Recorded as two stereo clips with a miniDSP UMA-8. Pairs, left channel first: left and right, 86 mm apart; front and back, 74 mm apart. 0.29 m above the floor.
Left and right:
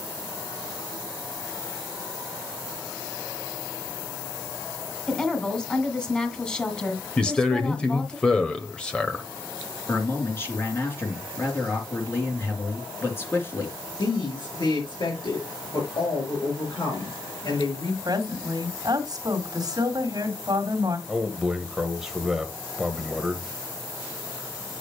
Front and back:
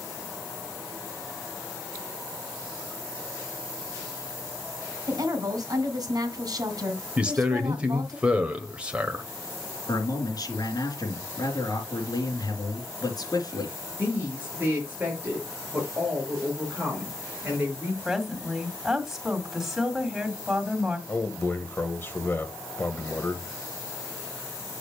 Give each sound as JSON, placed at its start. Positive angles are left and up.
{"t": 5.1, "sound": "a woman speaking", "azimuth_deg": 170, "distance_m": 1.9}
{"t": 7.2, "sound": "a man speaking", "azimuth_deg": 145, "distance_m": 0.9}
{"t": 9.9, "sound": "a man speaking", "azimuth_deg": 30, "distance_m": 3.5}
{"t": 14.0, "sound": "a woman speaking", "azimuth_deg": 115, "distance_m": 6.0}
{"t": 18.1, "sound": "a woman speaking", "azimuth_deg": -95, "distance_m": 2.0}
{"t": 21.1, "sound": "a man speaking", "azimuth_deg": -10, "distance_m": 1.2}